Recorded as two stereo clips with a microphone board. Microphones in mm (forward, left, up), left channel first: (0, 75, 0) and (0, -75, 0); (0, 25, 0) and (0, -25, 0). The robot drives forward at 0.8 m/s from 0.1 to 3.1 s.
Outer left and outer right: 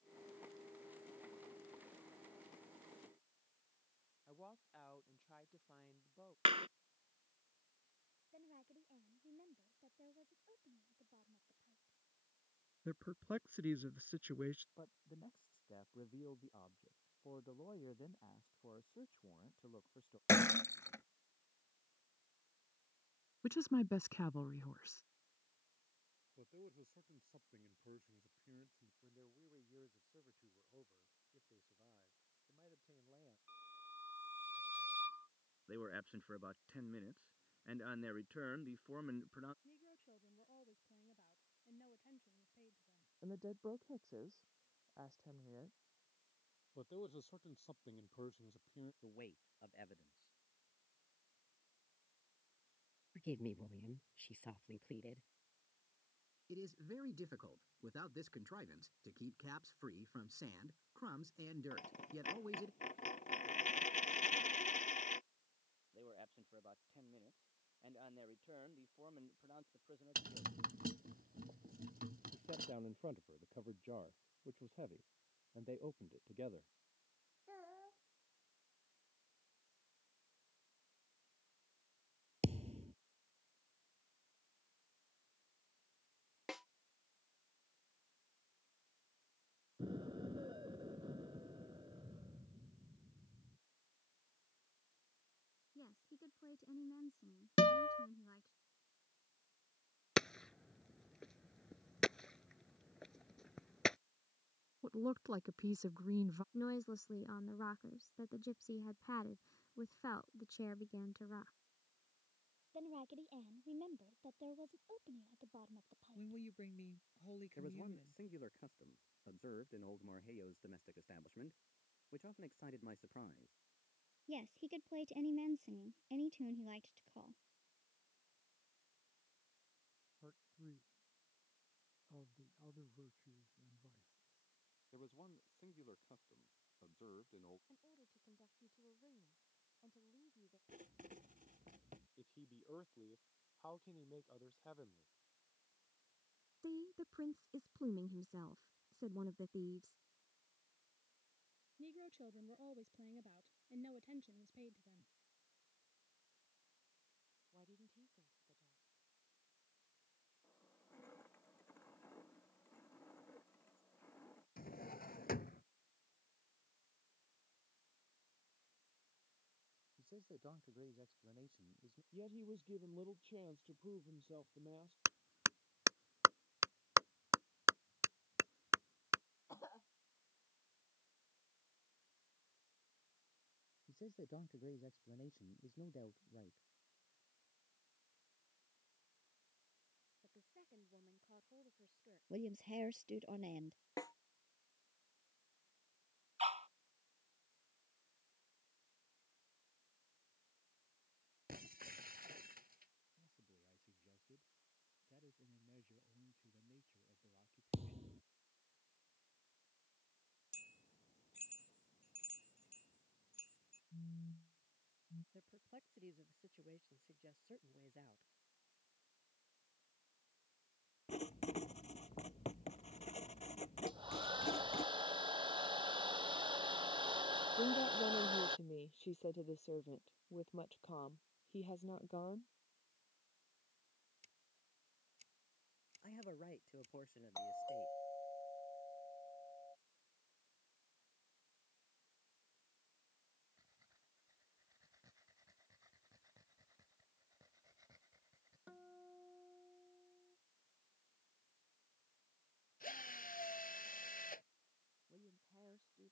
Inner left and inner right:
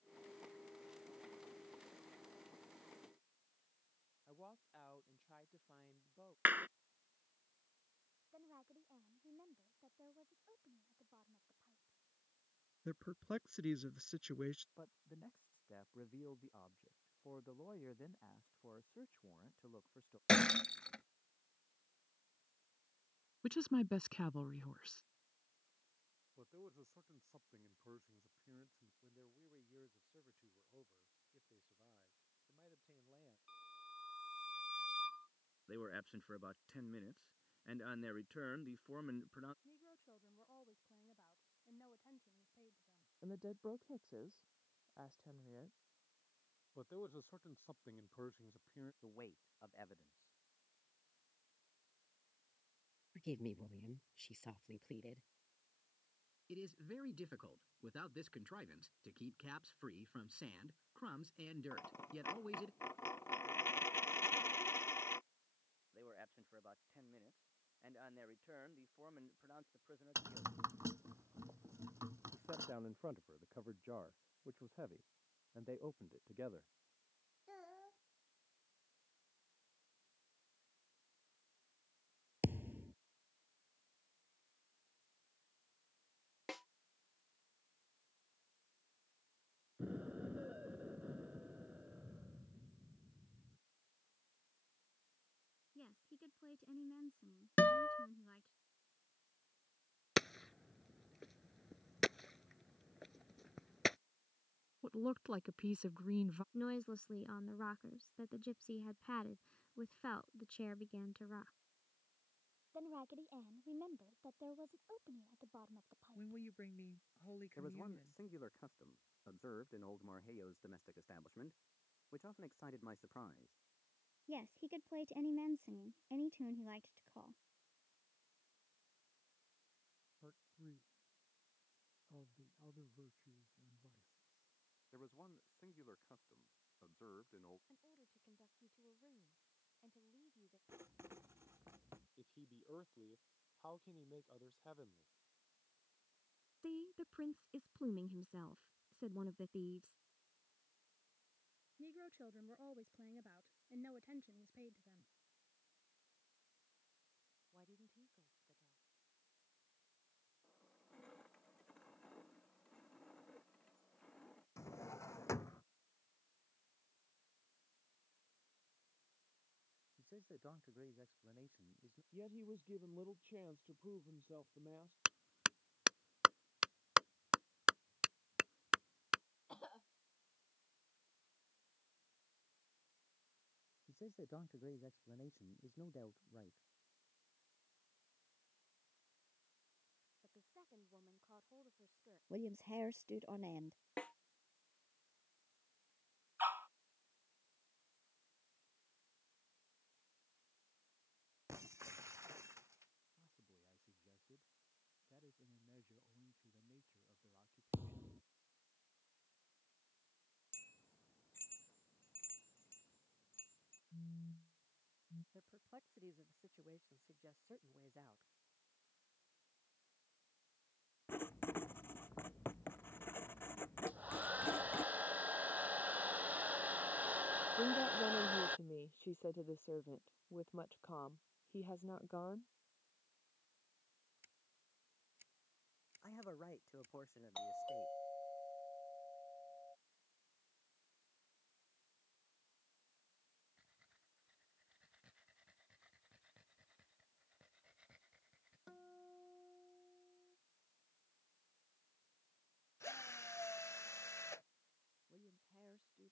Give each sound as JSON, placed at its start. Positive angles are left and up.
{"t": 4.3, "sound": "a woman speaking", "side_deg": 5}
{"t": 6.5, "sound": "a clap", "side_deg": -40}
{"t": 8.3, "sound": "a woman speaking", "side_deg": -70}
{"t": 12.8, "sound": "a man speaking", "side_deg": -10}
{"t": 14.8, "sound": "a man speaking", "side_deg": 35}
{"t": 20.3, "sound": "breaking glass", "side_deg": 20}
{"t": 23.4, "sound": "a woman speaking", "side_deg": 20}
{"t": 26.4, "sound": "a man speaking", "side_deg": -80}
{"t": 29.0, "sound": "a man speaking", "side_deg": -25}
{"t": 33.5, "sound": "a violin", "side_deg": -15}
{"t": 35.7, "sound": "a man speaking", "side_deg": -10}
{"t": 39.6, "sound": "a woman speaking", "side_deg": 75}
{"t": 43.2, "sound": "a woman speaking", "side_deg": -20}
{"t": 46.8, "sound": "a man speaking", "side_deg": 45}
{"t": 49.0, "sound": "a man speaking", "side_deg": 80}
{"t": 53.1, "sound": "a woman speaking", "side_deg": 10}
{"t": 56.5, "sound": "a man speaking", "side_deg": -25}
{"t": 61.7, "sound": "a dropped coin", "side_deg": 60}
{"t": 65.9, "sound": "a man speaking", "side_deg": -40}
{"t": 70.2, "sound": "a rattle", "side_deg": -80}
{"t": 72.3, "sound": "a man speaking", "side_deg": -50}
{"t": 77.5, "sound": "a child speaking", "side_deg": -15}
{"t": 82.4, "sound": "a thud", "side_deg": -45}
{"t": 86.5, "sound": "a snare drum", "side_deg": 0}
{"t": 89.8, "sound": "an explosion", "side_deg": -30}
{"t": 95.8, "sound": "a woman speaking", "side_deg": 25}
{"t": 97.6, "sound": "a guitar", "side_deg": 40}
{"t": 100.2, "sound": "hammering", "side_deg": 5}
{"t": 104.8, "sound": "a woman speaking", "side_deg": -25}
{"t": 106.5, "sound": "a woman speaking", "side_deg": 25}
{"t": 112.7, "sound": "a woman speaking", "side_deg": -50}
{"t": 116.2, "sound": "a woman speaking", "side_deg": 50}
{"t": 117.6, "sound": "a man speaking", "side_deg": 75}
{"t": 124.3, "sound": "a woman speaking", "side_deg": -55}
{"t": 130.2, "sound": "a man speaking", "side_deg": -5}
{"t": 134.9, "sound": "a man speaking", "side_deg": 45}
{"t": 137.7, "sound": "a woman speaking", "side_deg": 25}
{"t": 140.7, "sound": "writing", "side_deg": -60}
{"t": 142.2, "sound": "a man speaking", "side_deg": 5}
{"t": 146.6, "sound": "a woman speaking", "side_deg": -25}
{"t": 151.8, "sound": "a woman speaking", "side_deg": -50}
{"t": 157.5, "sound": "a woman speaking", "side_deg": -40}
{"t": 160.4, "sound": "crushing", "side_deg": 15}
{"t": 164.6, "sound": "a drawer", "side_deg": 80}
{"t": 170.0, "sound": "a man speaking", "side_deg": -35}
{"t": 172.1, "sound": "a woman speaking", "side_deg": -40}
{"t": 175.1, "sound": "a clap", "side_deg": -20}
{"t": 179.5, "sound": "a cough", "side_deg": 20}
{"t": 183.9, "sound": "a man speaking", "side_deg": 60}
{"t": 190.2, "sound": "a woman speaking", "side_deg": -75}
{"t": 192.3, "sound": "a woman speaking", "side_deg": -65}
{"t": 194.0, "sound": "a snare drum", "side_deg": 25}
{"t": 196.4, "sound": "a dog barking", "side_deg": -45}
{"t": 201.5, "sound": "breaking glass", "side_deg": -75}
{"t": 203.2, "sound": "a man speaking", "side_deg": -65}
{"t": 207.7, "sound": "a thud", "side_deg": -50}
{"t": 210.5, "sound": "a bell", "side_deg": 50}
{"t": 213.9, "sound": "a phone buzzing", "side_deg": 70}
{"t": 215.3, "sound": "a man speaking", "side_deg": -70}
{"t": 221.1, "sound": "writing", "side_deg": 50}
{"t": 223.9, "sound": "a hair dryer", "side_deg": -35}
{"t": 227.6, "sound": "a woman speaking", "side_deg": 45}
{"t": 234.2, "sound": "scissors", "side_deg": -50}
{"t": 236.0, "sound": "a man speaking", "side_deg": 70}
{"t": 237.3, "sound": "a doorbell", "side_deg": 20}
{"t": 243.6, "sound": "breathing", "side_deg": -25}
{"t": 248.7, "sound": "a guitar", "side_deg": -10}
{"t": 252.8, "sound": "a drill", "side_deg": 70}
{"t": 255.1, "sound": "a woman speaking", "side_deg": -25}